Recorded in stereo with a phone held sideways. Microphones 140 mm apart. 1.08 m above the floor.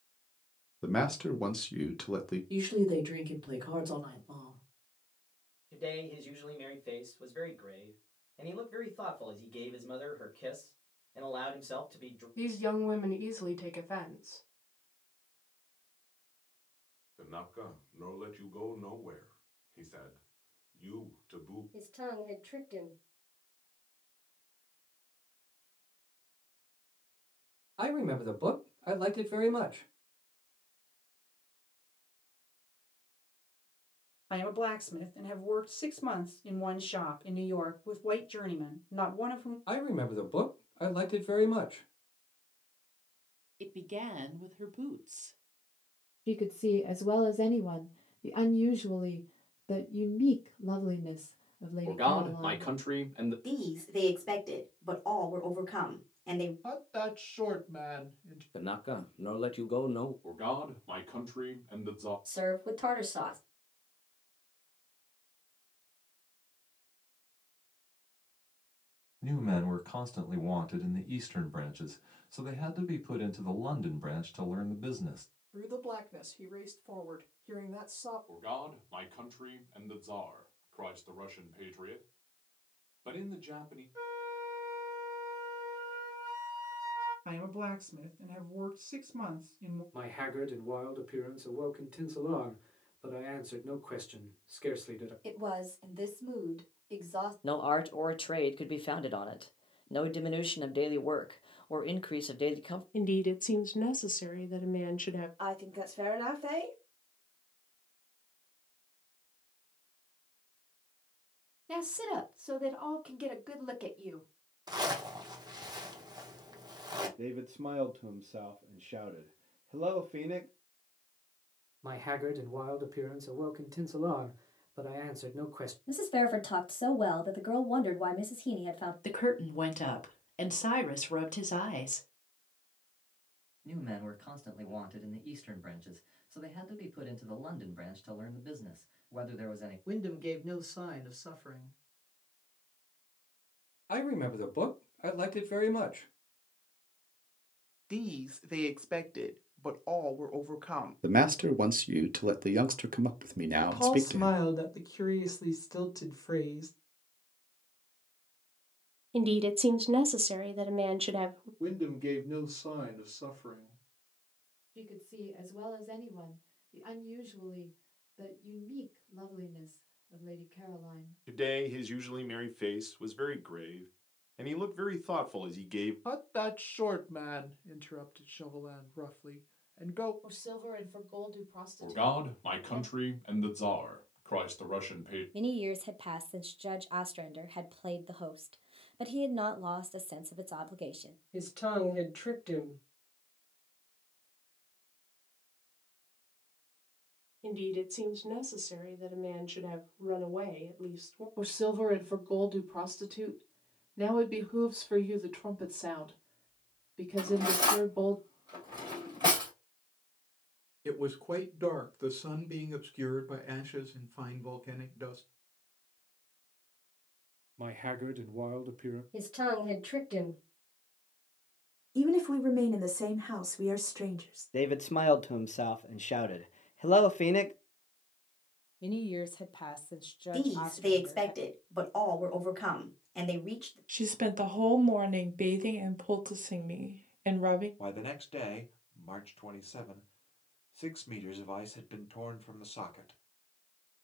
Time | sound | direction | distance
0.8 | a man speaking | 5° left (ahead or behind) | 0.7 m
2.5 | a woman speaking | 35° right (ahead or behind) | 2 m
5.7 | a man speaking | 5° left (ahead or behind) | 1.6 m
12.4 | a woman speaking | 15° left (ahead or behind) | 1.4 m
17.2 | a man speaking | 10° right (ahead or behind) | 2 m
21.7 | a woman speaking | 15° right (ahead or behind) | 2.5 m
27.8 | a man speaking | 35° right (ahead or behind) | 1.6 m
34.3 | a woman speaking | 40° left (ahead or behind) | 1.2 m
39.7 | a man speaking | 40° left (ahead or behind) | 1.2 m
43.6 | a woman speaking | 60° right (ahead or behind) | 0.6 m
46.3 | a woman speaking | 45° left (ahead or behind) | 0.7 m
51.9 | a man speaking | 45° right (ahead or behind) | 2 m
53.4 | a woman speaking | centre (ahead or behind) | 1.5 m
56.6 | a woman speaking | centre (ahead or behind) | 1.4 m
58.5 | a man speaking | 40° left (ahead or behind) | 0.7 m
60.2 | a man speaking | 45° right (ahead or behind) | 2.5 m
62.2 | a woman speaking | 35° right (ahead or behind) | 2.5 m
69.2 | a man speaking | 25° right (ahead or behind) | 3 m
75.5 | a woman speaking | 15° right (ahead or behind) | 2 m
78.3 | a man speaking | 40° right (ahead or behind) | 2.0 m
84.0 | a flute | 20° right (ahead or behind) | 1.2 m
87.2 | a woman speaking | 65° right (ahead or behind) | 1.7 m
89.9 | a man speaking | 10° right (ahead or behind) | 1.9 m
95.2 | a woman speaking | 40° right (ahead or behind) | 2.5 m
97.4 | a man speaking | 40° left (ahead or behind) | 0.6 m
102.9 | a woman speaking | 70° left (ahead or behind) | 0.6 m
105.4 | a woman speaking | 40° right (ahead or behind) | 2.5 m
111.7 | a woman speaking | 10° right (ahead or behind) | 1.0 m
114.7 | a zipper | 30° right (ahead or behind) | 0.8 m
117.2 | a man speaking | 55° right (ahead or behind) | 0.5 m
121.8 | a man speaking | 25° right (ahead or behind) | 1.0 m
125.9 | a woman speaking | 35° left (ahead or behind) | 1.3 m
129.0 | a woman speaking | 60° left (ahead or behind) | 1.0 m
133.6 | a man speaking | 10° right (ahead or behind) | 3 m
139.9 | a man speaking | 15° right (ahead or behind) | 1.5 m
143.9 | a man speaking | 75° left (ahead or behind) | 0.9 m
147.9 | a woman speaking | 10° right (ahead or behind) | 0.7 m
151.0 | a man speaking | 80° right | 0.5 m
153.7 | a woman speaking | 25° left (ahead or behind) | 1.1 m
159.1 | a woman speaking | 45° right (ahead or behind) | 0.6 m
161.6 | a man speaking | 20° right (ahead or behind) | 2.5 m
164.8 | a woman speaking | 10° right (ahead or behind) | 2 m
171.3 | a man speaking | 5° right (ahead or behind) | 0.7 m
176.1 | a woman speaking | 15° left (ahead or behind) | 0.7 m
180.2 | a woman speaking | 35° right (ahead or behind) | 2.5 m
181.8 | a man speaking | 55° left (ahead or behind) | 1.3 m
185.3 | a woman speaking | 40° right (ahead or behind) | 0.5 m
191.3 | a woman speaking | 5° left (ahead or behind) | 1.8 m
197.4 | a woman speaking | 50° right (ahead or behind) | 1.7 m
201.4 | a woman speaking | 10° right (ahead or behind) | 2.5 m
207.2 | cutlery clinking | 30° right (ahead or behind) | 2.5 m
210.8 | a man speaking | 20° right (ahead or behind) | 1.0 m
217.6 | a man speaking | 65° right (ahead or behind) | 0.6 m
219.1 | a woman speaking | 35° right (ahead or behind) | 2.0 m
221.9 | a woman speaking | 20° right (ahead or behind) | 1.8 m
224.5 | a man speaking | 60° left (ahead or behind) | 0.5 m
228.8 | a woman speaking | 30° left (ahead or behind) | 0.6 m
230.3 | a woman speaking | centre (ahead or behind) | 1.9 m
233.9 | a woman speaking | 70° right (ahead or behind) | 0.7 m
237.8 | a man speaking | 45° left (ahead or behind) | 0.8 m